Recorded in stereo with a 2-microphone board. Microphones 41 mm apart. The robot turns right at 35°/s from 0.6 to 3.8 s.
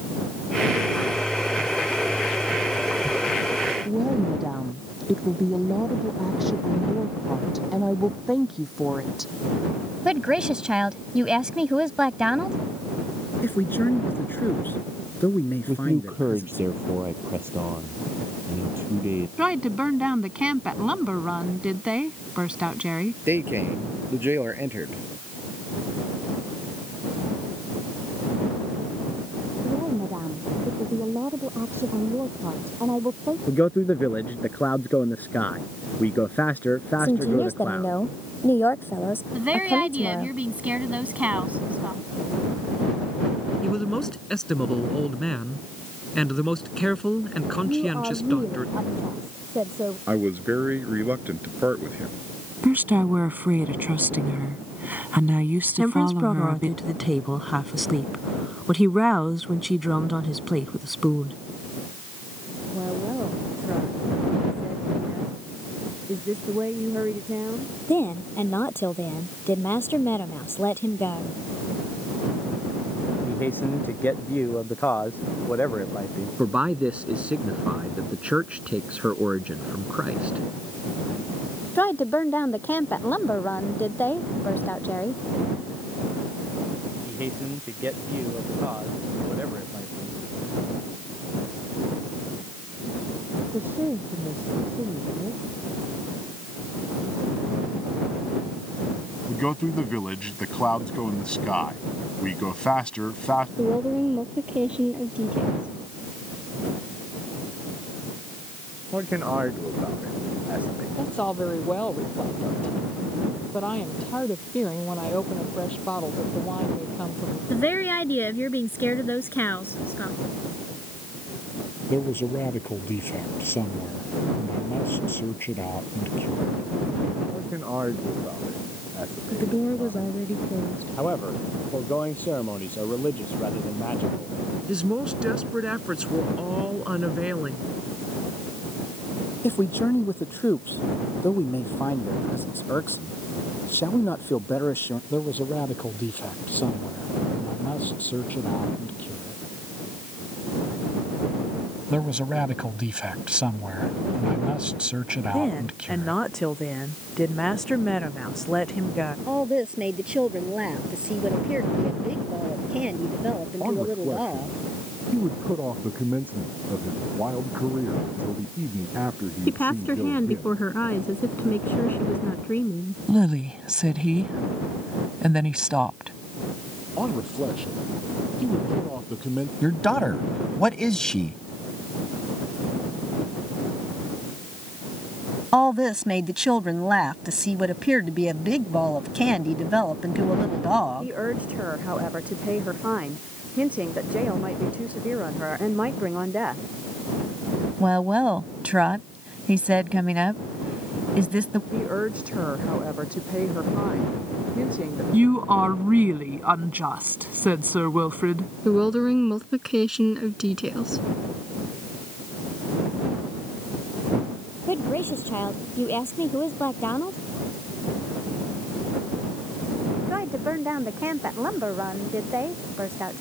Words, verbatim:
Well, madame, it will be a laudable action on your part, and I will thank you for it. Good gracious, child. You ask me who is Black Donald? If we journey with the troops, though we may with find new courage, therefore, I pressed on. And in two days... Tried to burn down the camp at Lumber Run, did they? Burst out Jerry. Day came. The jailer entered. Well, madame, it will be a laudable action on your part, and I will thank you. We go through the village, the clouds go in the sky. We go faster, faster go the clouds. That I know. New York fellows. The very idea tomorrow. Of your being scared of those cows. Stop. He was a most estimable old man, and the most careful and conscientious doctor. Said so. I was very reluctant to part with him. First I were afraid of trusting her, and I used to Temperance follow her Arthur to the table half asleep, what he roused when she drummed on his plate with a spoon. Well, well, Trot, said, is this the way you hurry to town? Then, and not till then, did Master Meadow Mouse let him go. Hasten to get view of the cause, whatever it might be. For by this is signified that the church takes her origin from Christ. Tried to burn down the camp at Lumber Run, did they? Burst out Jerry. He hastened to get view of the cause, whatever it might be. The church in this We go through the village, the clouds go in the sky. We go faster, faster. Bewildering multiplication of details. What can I do about it? Ask me. That's all very well, replied Bert. But I am tired of fearing when I open a fresh bottle that the wine may come from... The very idea of your being scared of those cows. Stop. There was a radical defect somewhere, and I must search it out and cure it. What can I do about it? But the door was already closed. However, foregoing ceremonies are religious rather than magical. His most desperate efforts were all unavailing. If we journey with the troops, though we may find their presence irksome, shall we not feel better assured there was a radical defect somewhere, and I must search it out and cure it? There was a radical defect somewhere, and I must search it out then, and cure it. And not till then, did Master Meadow Mouse let him go. All this made the children laugh to see what appeared to be a big ball of candy develop into On a little dog. He would put off the commencement of his wild career until the evening after he She passed her hand before her eyes as if to make sure she was not dreaming. Lily, said he, and then he stopped. On reflection, he would put off the commencement... Your daughter, what is she? All this made the children laugh to see what appeared to be a big ball of candy develop into a little dog. He urged her, however, to pay her fine, hinting that jail might be too severe on her and might bring on death. Well, well, Trot, he said, coming up. Is this the... He urged her, however, to pay her fine, hinting that... You are really unjust, said Sir Wilfrid. Bewildering multiplication of details. Good gracious, child. You ask me who is Black Donald? Tried to burn down the camp at Lumber Run, did they? Burst out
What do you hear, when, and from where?
3.9 s a woman speaking: 10° right (ahead or behind)
10.1 s a woman speaking: 25° right (ahead or behind)
13.4 s a man speaking: 60° left (ahead or behind)
15.7 s a man speaking: 75° right (ahead or behind)
19.4 s a woman speaking: 25° right (ahead or behind)
23.3 s a man speaking: 70° right (ahead or behind)
29.6 s a woman speaking: 80° right
33.5 s a man speaking: 50° left (ahead or behind)
37.0 s a woman speaking: 65° left (ahead or behind)
39.3 s a woman speaking: 40° right (ahead or behind)
43.6 s a man speaking: 15° left (ahead or behind)
47.6 s a woman speaking: 80° right
50.1 s a man speaking: 60° right (ahead or behind)
52.6 s a woman speaking: 55° right (ahead or behind)
55.8 s a woman speaking: centre (ahead or behind)
62.7 s a woman speaking: 75° right (ahead or behind)
67.9 s a woman speaking: 65° left (ahead or behind)
73.2 s a man speaking: 50° left (ahead or behind)
76.4 s a man speaking: 35° right (ahead or behind)
81.8 s a woman speaking: 60° left (ahead or behind)
87.0 s a man speaking: 65° right (ahead or behind)
93.4 s a woman speaking: 55° right (ahead or behind)
99.3 s a man speaking: 30° left (ahead or behind)
103.6 s a woman speaking: 25° right (ahead or behind)
108.9 s a man speaking: 40° right (ahead or behind)
111.0 s a woman speaking: 35° left (ahead or behind)
117.5 s a woman speaking: 70° left (ahead or behind)
121.9 s a man speaking: 70° left (ahead or behind)
127.3 s a man speaking: 75° right (ahead or behind)
129.3 s a woman speaking: 50° left (ahead or behind)
130.9 s a man speaking: 55° left (ahead or behind)
134.7 s a woman speaking: 20° right (ahead or behind)
139.4 s a man speaking: 65° left (ahead or behind)
145.1 s a man speaking: 40° left (ahead or behind)
151.9 s a man speaking: 25° right (ahead or behind)
155.3 s a woman speaking: 10° left (ahead or behind)
159.3 s a woman speaking: 30° right (ahead or behind)
163.6 s a man speaking: 45° right (ahead or behind)
169.5 s a woman speaking: 60° left (ahead or behind)
173.1 s a woman speaking: 25° right (ahead or behind)
177.0 s a man speaking: 10° right (ahead or behind)
179.6 s a man speaking: 15° left (ahead or behind)
185.5 s a woman speaking: 20° right (ahead or behind)
191.0 s a woman speaking: 40° right (ahead or behind)
197.8 s a woman speaking: 35° right (ahead or behind)
201.7 s a woman speaking: 30° right (ahead or behind)
205.1 s a woman speaking: 50° right (ahead or behind)
208.7 s a woman speaking: 10° right (ahead or behind)
214.7 s a woman speaking: 65° left (ahead or behind)
220.1 s a woman speaking: 85° right